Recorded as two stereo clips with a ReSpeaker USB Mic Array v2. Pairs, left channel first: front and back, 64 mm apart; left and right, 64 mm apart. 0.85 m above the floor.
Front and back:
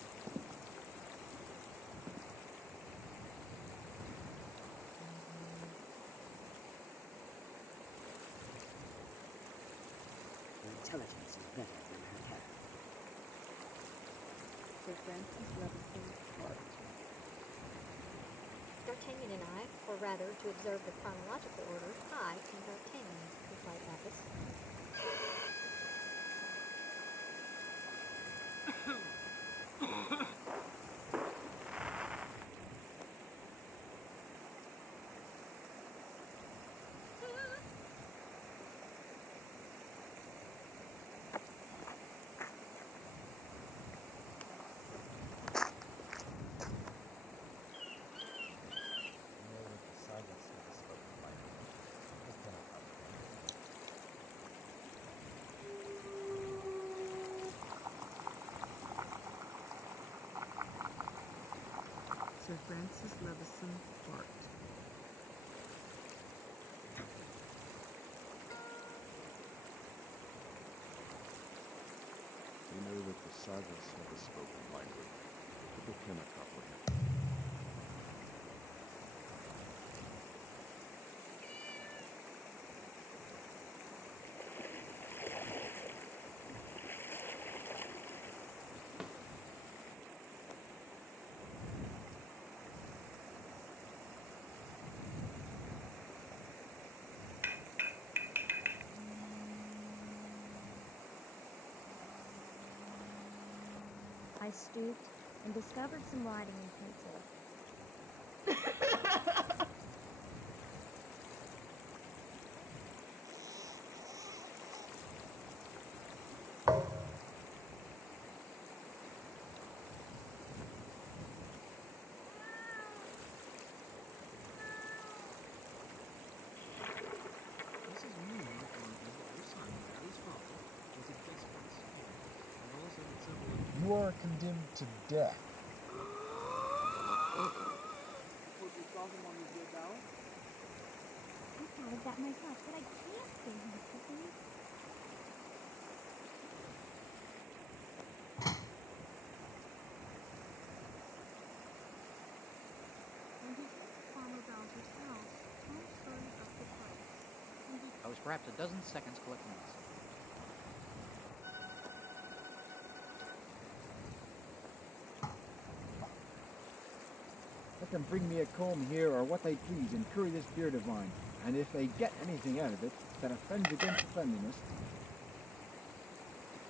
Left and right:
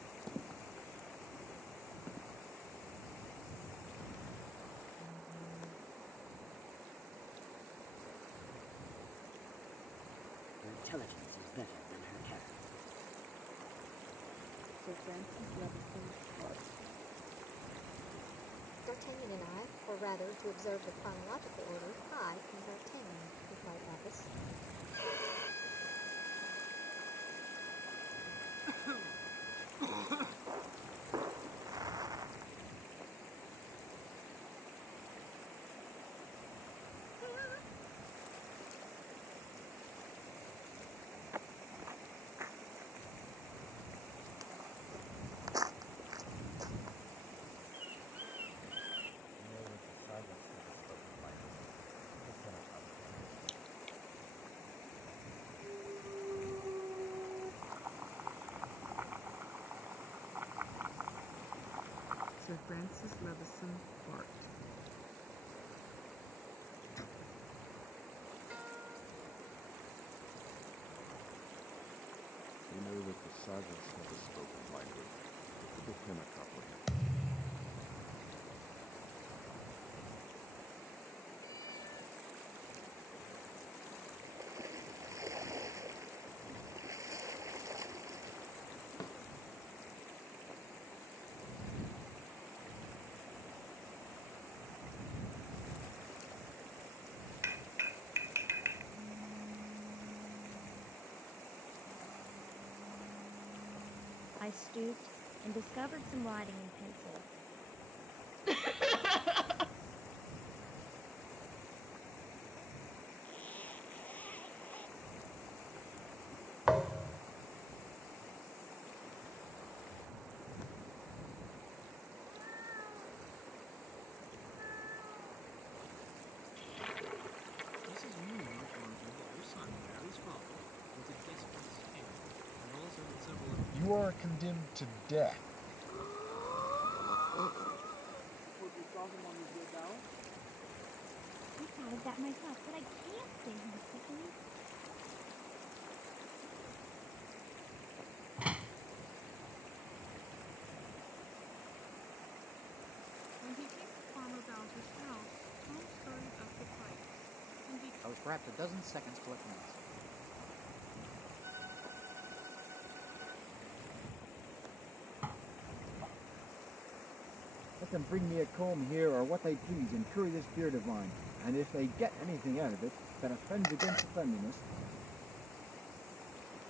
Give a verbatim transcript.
Intelligence is better than her character. Sir Francis Levison Clark. D'Artagnan and I, or rather, to observe the chronological order, I am D'Artagnan, replied Athos. Sir Francis Levison barked. We know that the sagas have a spoken language, but they cannot comprehend it. I stooped and discovered some writing in pencil. Missus Moon informed me that her son, Harry's father, was a desperate scamp, and also that several of you are condemned to death. I suppose you saw him on his way down? I thought of that myself, but I can't stay here, Cicely. When he came to Farmer Bowser's house, Tonks hurried up the pipe, and be- I was perhaps a dozen seconds collecting myself. Let them bring me a comb here or what they please and curry this beard of mine, and if they get anything out of it that offends against cleanliness,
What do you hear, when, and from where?
0.3 s footsteps: 170° left; by 6.0 s 150° left
5.0 s a phone buzzing: 25° left
10.6 s a man speaking: 35° left
14.8 s a woman speaking: 80° right
18.9 s a woman speaking: 70° left
24.9 s a violin: 45° left
28.7 s a cough: 60° right
30.5 s a pop: 105° right
37.2 s singing: 65° left
41.3 s footsteps: 40° right; by 47.0 s 100° right
47.7 s a bird: 80° right
49.4 s a man speaking: 35° left
53.5 s a crack: 170° left
55.6 s a clunk: 105° right
57.6 s boiling: 145° right
62.4 s a woman speaking: 40° left
66.6 s a microwave: 55° left
68.5 s a guitar: 25° right
72.7 s a man speaking: 70° left
76.9 s a thud: straight ahead
81.4 s a cat meowing: 70° left
84.2 s a splash: 55° right
89.0 s a snare drum: 100° left
97.4 s a clap: 130° right
98.9 s a pop: 90° right
104.4 s a woman speaking: 15° right
108.5 s laughter: 170° right
113.2 s a zipper: 155° left
116.7 s a thud: 170° right
122.2 s a cat meowing: 65° right
126.6 s a toilet flushing: 15° left
127.9 s a man speaking: straight ahead
133.7 s a man speaking: 175° left
135.9 s breathing: 85° left
138.3 s a woman speaking: 55° left
141.6 s a woman speaking: 15° right
148.4 s a door slam: 20° right
153.4 s a woman speaking: 175° left
158.0 s a man speaking: 70° right
161.4 s a violin: 135° right
165.2 s dishes clattering: 30° right
167.8 s a man speaking: 60° right
173.6 s a camera shutter: 115° left